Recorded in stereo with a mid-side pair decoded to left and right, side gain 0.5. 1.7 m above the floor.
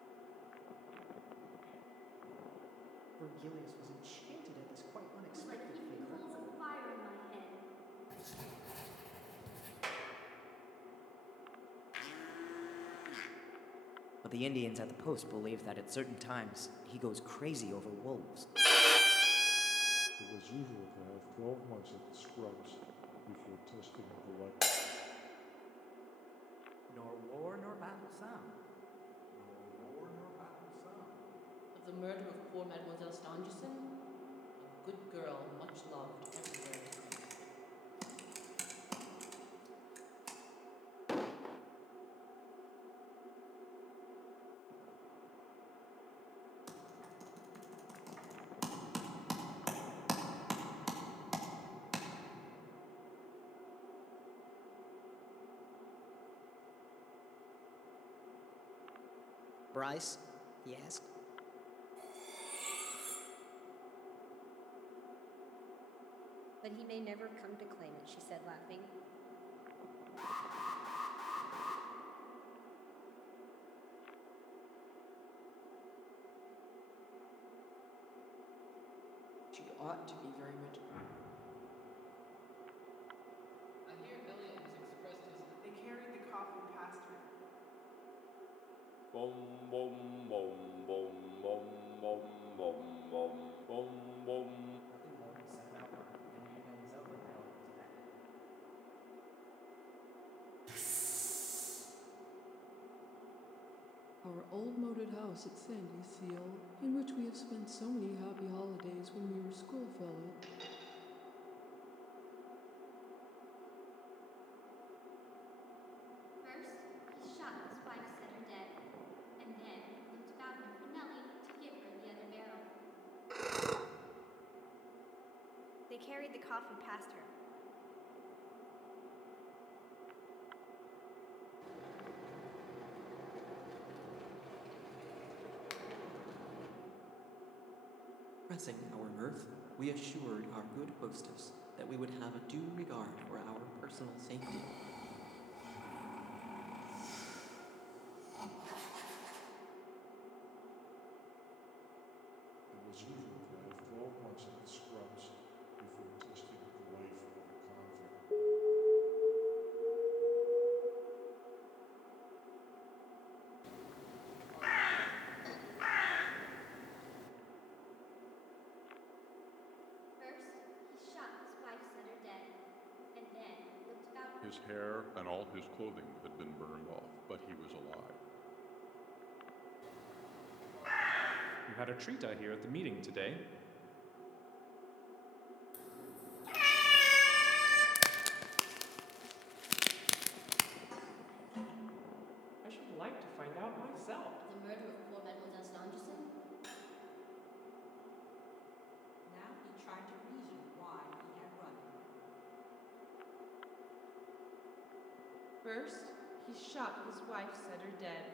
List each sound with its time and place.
3.2 s a man speaking: 55° right, 1.3 m
5.3 s a woman speaking: 5° right, 5.5 m
8.1 s writing: straight ahead, 6 m
9.8 s a clap: 40° right, 3 m
11.9 s a blender: 70° left, 0.8 m
14.2 s a man speaking: 25° left, 0.8 m
18.6 s a violin: straight ahead, 0.7 m
20.2 s a man speaking: 50° left, 0.6 m
24.6 s breaking glass: 20° left, 3 m
26.9 s a man speaking: 25° right, 1.8 m
29.3 s a man speaking: 15° left, 2.5 m
31.8 s a woman speaking: 55° left, 2.5 m
36.2 s typing on a keyboard: 25° right, 1.6 m
41.1 s an explosion: straight ahead, 0.6 m
46.7 s typing on a keyboard: 20° right, 2 m
59.7 s a man speaking: 10° left, 0.6 m
62.0 s cutlery clinking: 40° right, 4 m
66.6 s a woman speaking: 60° right, 0.9 m
70.2 s an alarm: 30° left, 3 m
79.5 s a woman speaking: 25° left, 2 m
80.9 s a whoosh: 50° left, 2.5 m
83.9 s a man speaking: 5° left, 5 m
85.6 s a woman speaking: 5° right, 5 m
89.1 s singing: 55° left, 0.6 m
94.9 s a man speaking: 25° right, 2 m
100.7 s a hiss: 60° right, 4.5 m
104.2 s a woman speaking: 15° left, 0.8 m
110.4 s a dropped coin: 40° right, 3 m
116.4 s a woman speaking: 5° right, 5.5 m
123.3 s breathing: 25° right, 0.6 m
125.9 s a woman speaking: 10° right, 1.3 m
131.6 s boiling: 5° right, 4 m
135.7 s a finger snap: 55° left, 0.9 m
138.5 s a man speaking: 60° right, 1.1 m
144.4 s snoring: 5° right, 5.5 m
148.6 s writing: 65° right, 3 m
152.7 s a man speaking: 60° right, 1.6 m
158.3 s an alarm: 15° left, 1.9 m
163.6 s a bird: 55° left, 0.9 m
170.2 s a woman speaking: 15° right, 4.5 m
174.4 s a man speaking: 20° right, 0.9 m
179.8 s a bird: 10° left, 4.5 m
181.7 s a man speaking: 45° right, 0.8 m
185.7 s a cat meowing: 50° left, 3 m
187.9 s a crack: 30° left, 0.5 m
190.9 s a toilet flushing: 5° left, 2.5 m
192.6 s a woman speaking: 15° right, 3 m
194.4 s a woman speaking: 55° right, 3 m
196.6 s cutlery clinking: straight ahead, 5.5 m
199.3 s a woman speaking: 60° left, 2.5 m
205.6 s a woman speaking: 10° right, 2 m